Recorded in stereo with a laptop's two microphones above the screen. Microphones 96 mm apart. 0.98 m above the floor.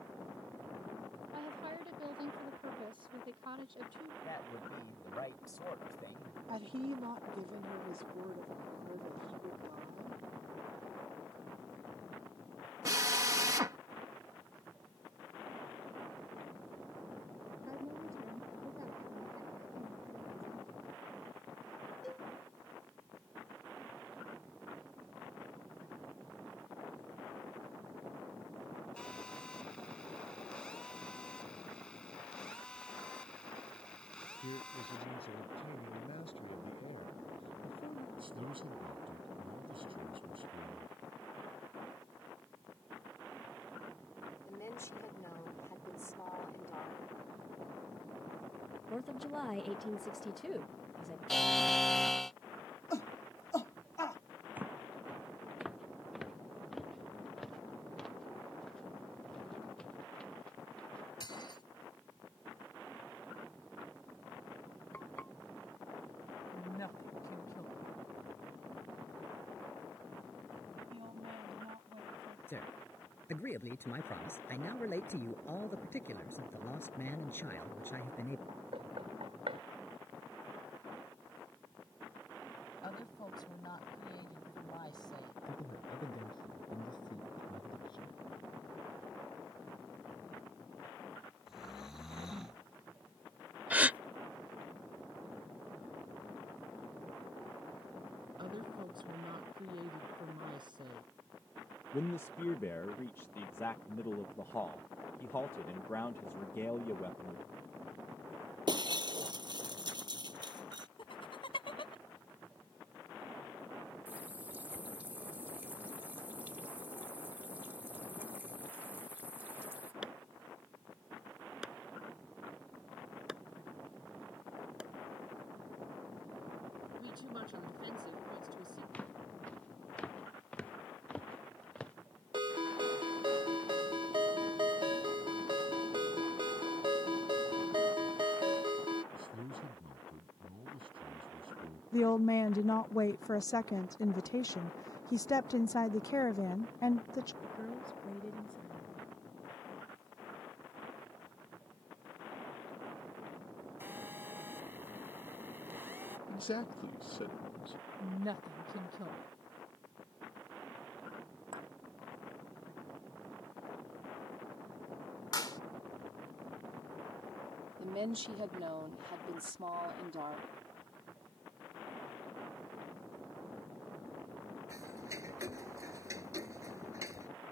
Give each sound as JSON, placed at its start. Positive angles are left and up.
{"t": 1.3, "sound": "a woman speaking", "side_deg": -60}
{"t": 4.2, "sound": "a man speaking", "side_deg": 40}
{"t": 6.5, "sound": "a woman speaking", "side_deg": -70}
{"t": 12.8, "sound": "a drill", "side_deg": -35}
{"t": 17.6, "sound": "a woman speaking", "side_deg": -35}
{"t": 22.0, "sound": "a cowbell", "side_deg": 5}
{"t": 29.0, "sound": "a phone buzzing", "side_deg": 10}
{"t": 34.4, "sound": "a man speaking", "side_deg": 85}
{"t": 38.2, "sound": "a man speaking", "side_deg": -65}
{"t": 44.5, "sound": "a woman speaking", "side_deg": 30}
{"t": 48.9, "sound": "a woman speaking", "side_deg": 0}
{"t": 51.3, "sound": "a buzzer", "side_deg": 0}
{"t": 52.9, "sound": "a shout", "side_deg": 35}
{"t": 54.6, "sound": "footsteps", "side_deg": -20}
{"t": 61.2, "sound": "dishes clattering", "side_deg": 50}
{"t": 64.9, "sound": "frying", "side_deg": 20}
{"t": 66.5, "sound": "a woman speaking", "side_deg": 35}
{"t": 70.9, "sound": "a woman speaking", "side_deg": -75}
{"t": 72.5, "sound": "a man speaking", "side_deg": 25}
{"t": 78.5, "sound": "knocking", "side_deg": -75}
{"t": 82.8, "sound": "a woman speaking", "side_deg": 50}
{"t": 85.5, "sound": "a man speaking", "side_deg": 50}
{"t": 91.5, "sound": "snoring", "side_deg": -5}
{"t": 93.7, "sound": "a gasp", "side_deg": -15}
{"t": 98.4, "sound": "a woman speaking", "side_deg": -55}
{"t": 101.9, "sound": "a man speaking", "side_deg": 25}
{"t": 108.7, "sound": "breaking glass", "side_deg": -50}
{"t": 111.0, "sound": "laughter", "side_deg": 60}
{"t": 114.0, "sound": "a running tap", "side_deg": -20}
{"t": 120.0, "sound": "chopping", "side_deg": -10}
{"t": 127.0, "sound": "a woman speaking", "side_deg": -50}
{"t": 128.9, "sound": "footsteps", "side_deg": 15}
{"t": 132.3, "sound": "a ringtone", "side_deg": -55}
{"t": 139.1, "sound": "a man speaking", "side_deg": -65}
{"t": 141.9, "sound": "a woman speaking", "side_deg": 40}
{"t": 147.4, "sound": "a woman speaking", "side_deg": 10}
{"t": 153.8, "sound": "a phone buzzing", "side_deg": -25}
{"t": 156.3, "sound": "a man speaking", "side_deg": 65}
{"t": 158.0, "sound": "a woman speaking", "side_deg": -45}
{"t": 161.5, "sound": "a clink", "side_deg": -60}
{"t": 165.3, "sound": "a clap", "side_deg": 45}
{"t": 167.8, "sound": "a woman speaking", "side_deg": -70}
{"t": 174.7, "sound": "ticking", "side_deg": -30}